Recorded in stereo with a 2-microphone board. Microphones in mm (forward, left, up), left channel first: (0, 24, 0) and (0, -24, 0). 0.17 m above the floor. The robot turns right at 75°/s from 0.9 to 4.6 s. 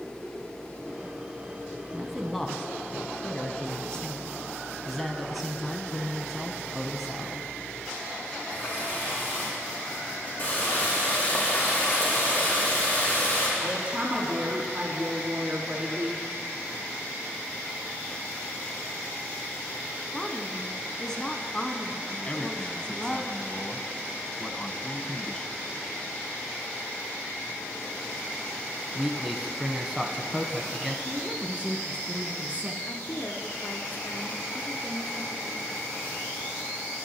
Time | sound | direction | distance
1.9 | a man speaking | 5° right (ahead or behind) | 1.5 m
8.5 | a running tap | 30° left (ahead or behind) | 6.5 m
13.6 | a woman speaking | 35° right (ahead or behind) | 5.5 m
20.1 | a woman speaking | 10° left (ahead or behind) | 1.1 m
22.3 | a man speaking | 20° left (ahead or behind) | 1.1 m
28.9 | a man speaking | 10° right (ahead or behind) | 1.0 m
31.1 | a woman speaking | 30° right (ahead or behind) | 1.9 m
32.9 | a woman speaking | 50° left (ahead or behind) | 1.5 m